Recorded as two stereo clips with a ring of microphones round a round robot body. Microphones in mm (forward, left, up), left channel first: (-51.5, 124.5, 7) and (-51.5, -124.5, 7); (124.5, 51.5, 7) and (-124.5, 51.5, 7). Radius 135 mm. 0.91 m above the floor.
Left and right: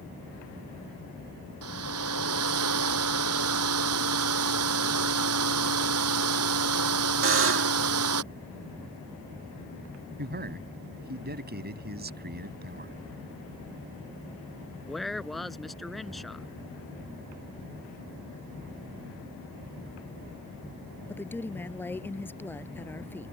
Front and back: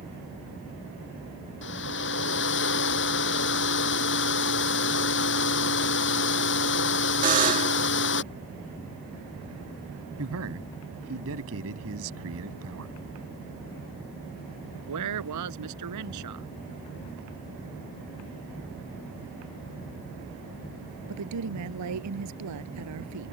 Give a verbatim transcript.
You heard. He dedicated his creative power. Where was Mister Renshaw? But the duty man lay in his blood at our feet.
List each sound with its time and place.
1.6 s a hair dryer: 50° right
7.2 s a buzzer: 120° right
10.2 s a man speaking: 140° right
14.9 s a man speaking: straight behind
21.1 s a woman speaking: 170° left